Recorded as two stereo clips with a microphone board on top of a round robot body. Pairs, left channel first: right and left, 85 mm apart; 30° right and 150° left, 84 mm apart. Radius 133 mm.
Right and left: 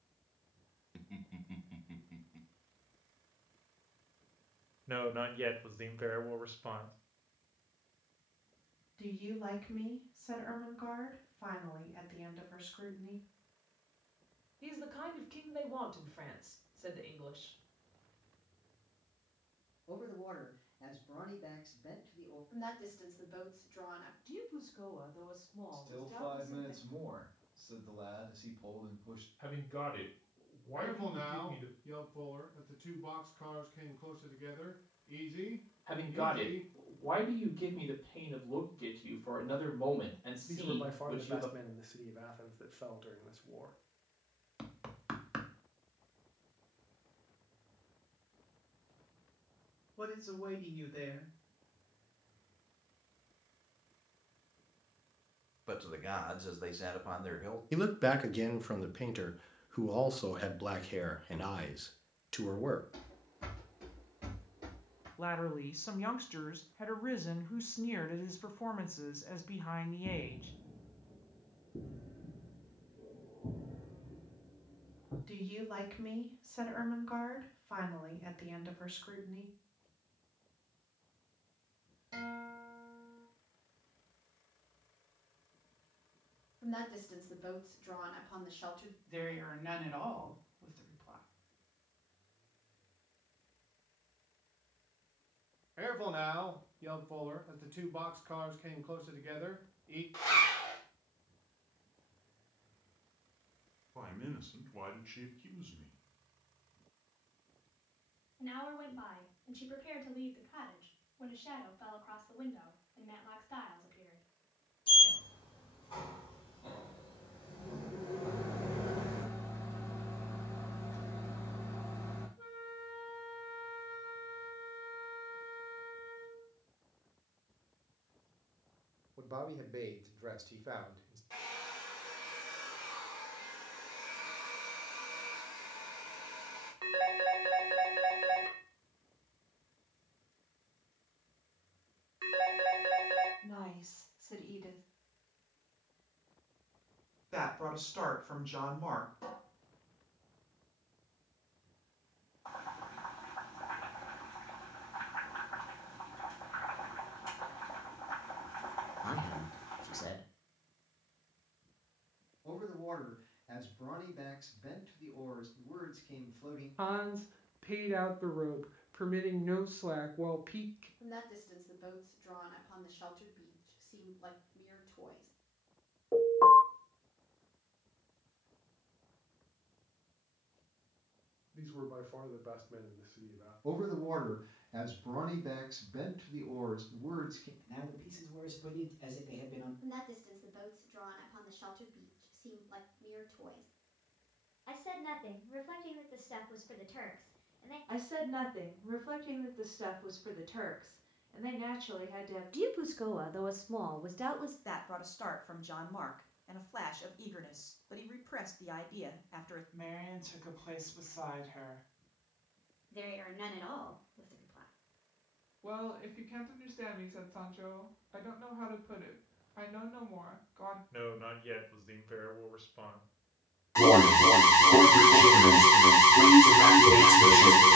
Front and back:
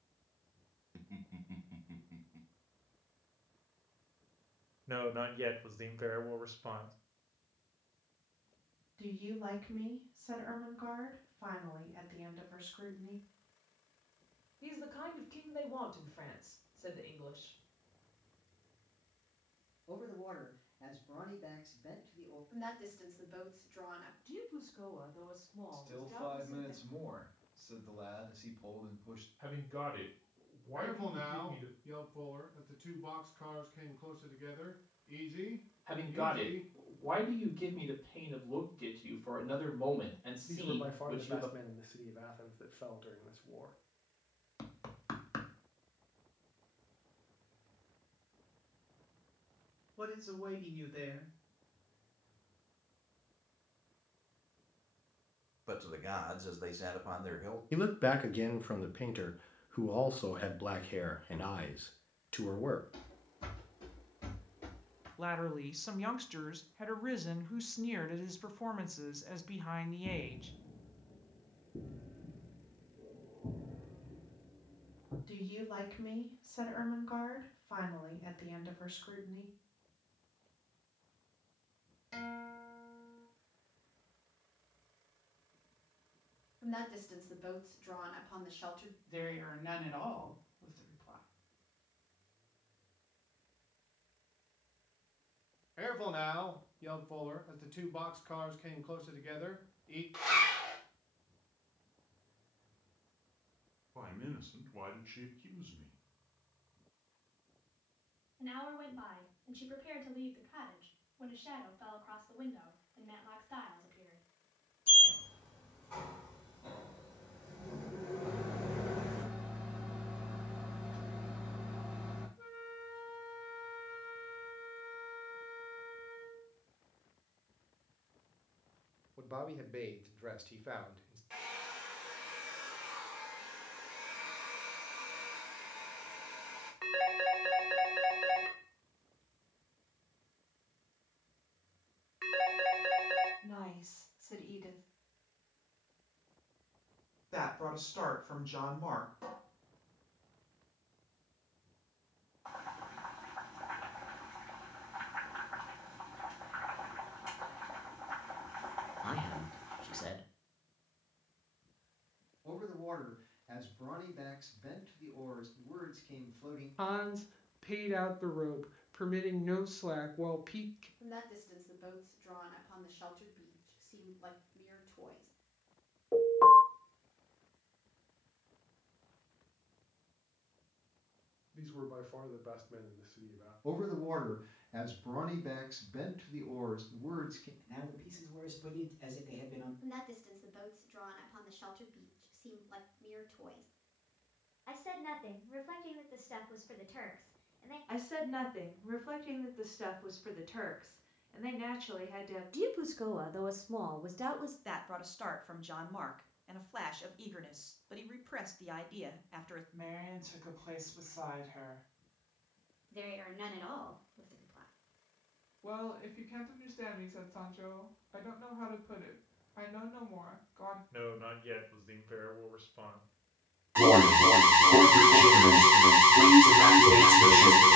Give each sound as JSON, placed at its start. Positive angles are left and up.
{"t": 0.9, "sound": "laughter", "azimuth_deg": 175, "distance_m": 0.7}
{"t": 4.9, "sound": "a man speaking", "azimuth_deg": 140, "distance_m": 0.6}
{"t": 9.0, "sound": "a woman speaking", "azimuth_deg": -170, "distance_m": 1.3}
{"t": 14.6, "sound": "a woman speaking", "azimuth_deg": 5, "distance_m": 1.6}
{"t": 19.9, "sound": "a man speaking", "azimuth_deg": -80, "distance_m": 1.0}
{"t": 22.5, "sound": "a woman speaking", "azimuth_deg": -125, "distance_m": 2.5}
{"t": 24.2, "sound": "a woman speaking", "azimuth_deg": -85, "distance_m": 1.8}
{"t": 25.7, "sound": "a man speaking", "azimuth_deg": 70, "distance_m": 1.0}
{"t": 29.4, "sound": "a man speaking", "azimuth_deg": -150, "distance_m": 2.0}
{"t": 30.8, "sound": "a man speaking", "azimuth_deg": -125, "distance_m": 2.0}
{"t": 35.9, "sound": "a man speaking", "azimuth_deg": -140, "distance_m": 1.8}
{"t": 40.5, "sound": "a man speaking", "azimuth_deg": 10, "distance_m": 0.9}
{"t": 44.6, "sound": "knocking", "azimuth_deg": 10, "distance_m": 0.6}
{"t": 50.0, "sound": "a man speaking", "azimuth_deg": -140, "distance_m": 1.4}
{"t": 55.7, "sound": "a man speaking", "azimuth_deg": 150, "distance_m": 0.8}
{"t": 57.7, "sound": "a man speaking", "azimuth_deg": 0, "distance_m": 0.6}
{"t": 62.9, "sound": "running footsteps", "azimuth_deg": -40, "distance_m": 0.8}
{"t": 65.2, "sound": "a woman speaking", "azimuth_deg": -120, "distance_m": 0.6}
{"t": 70.0, "sound": "footsteps", "azimuth_deg": 20, "distance_m": 1.0}
{"t": 75.3, "sound": "a woman speaking", "azimuth_deg": -10, "distance_m": 1.3}
{"t": 82.1, "sound": "a guitar", "azimuth_deg": 60, "distance_m": 1.3}
{"t": 86.6, "sound": "a woman speaking", "azimuth_deg": -105, "distance_m": 2.0}
{"t": 89.1, "sound": "a woman speaking", "azimuth_deg": -10, "distance_m": 1.4}
{"t": 95.8, "sound": "a man speaking", "azimuth_deg": 40, "distance_m": 0.9}
{"t": 100.1, "sound": "a zipper", "azimuth_deg": -125, "distance_m": 1.7}
{"t": 104.0, "sound": "a man speaking", "azimuth_deg": 140, "distance_m": 0.8}
{"t": 108.4, "sound": "a woman speaking", "azimuth_deg": -140, "distance_m": 2.5}
{"t": 114.9, "sound": "a sliding door", "azimuth_deg": -100, "distance_m": 1.9}
{"t": 118.2, "sound": "a microwave", "azimuth_deg": -140, "distance_m": 1.0}
{"t": 122.4, "sound": "a flute", "azimuth_deg": -70, "distance_m": 1.1}
{"t": 129.2, "sound": "a man speaking", "azimuth_deg": 80, "distance_m": 0.7}
{"t": 131.3, "sound": "a hair dryer", "azimuth_deg": -130, "distance_m": 1.2}
{"t": 136.8, "sound": "a phone ringing", "azimuth_deg": 60, "distance_m": 0.7}
{"t": 143.4, "sound": "a woman speaking", "azimuth_deg": -95, "distance_m": 1.8}
{"t": 147.3, "sound": "a man speaking", "azimuth_deg": 0, "distance_m": 1.7}
{"t": 149.2, "sound": "a cupboard door", "azimuth_deg": -130, "distance_m": 2.0}
{"t": 152.4, "sound": "boiling", "azimuth_deg": -130, "distance_m": 1.8}
{"t": 159.0, "sound": "a man speaking", "azimuth_deg": -105, "distance_m": 0.8}
{"t": 162.4, "sound": "a man speaking", "azimuth_deg": -130, "distance_m": 2.5}
{"t": 166.8, "sound": "a woman speaking", "azimuth_deg": 65, "distance_m": 0.7}
{"t": 171.0, "sound": "a woman speaking", "azimuth_deg": -75, "distance_m": 1.2}
{"t": 176.1, "sound": "an alarm", "azimuth_deg": -110, "distance_m": 1.7}
{"t": 181.5, "sound": "a man speaking", "azimuth_deg": 90, "distance_m": 1.1}
{"t": 183.6, "sound": "a man speaking", "azimuth_deg": 95, "distance_m": 1.0}
{"t": 187.6, "sound": "a man speaking", "azimuth_deg": -105, "distance_m": 1.9}
{"t": 189.8, "sound": "a woman speaking", "azimuth_deg": 70, "distance_m": 1.4}
{"t": 194.7, "sound": "a woman speaking", "azimuth_deg": -95, "distance_m": 1.3}
{"t": 197.9, "sound": "a woman speaking", "azimuth_deg": 70, "distance_m": 1.3}
{"t": 202.5, "sound": "a woman speaking", "azimuth_deg": 135, "distance_m": 0.6}
{"t": 204.7, "sound": "a man speaking", "azimuth_deg": -130, "distance_m": 0.8}
{"t": 209.7, "sound": "a woman speaking", "azimuth_deg": -150, "distance_m": 1.8}
{"t": 212.9, "sound": "a woman speaking", "azimuth_deg": -150, "distance_m": 1.3}
{"t": 215.6, "sound": "a woman speaking", "azimuth_deg": 20, "distance_m": 1.3}
{"t": 220.9, "sound": "a man speaking", "azimuth_deg": -175, "distance_m": 1.1}
{"t": 223.8, "sound": "an alarm", "azimuth_deg": -145, "distance_m": 0.8}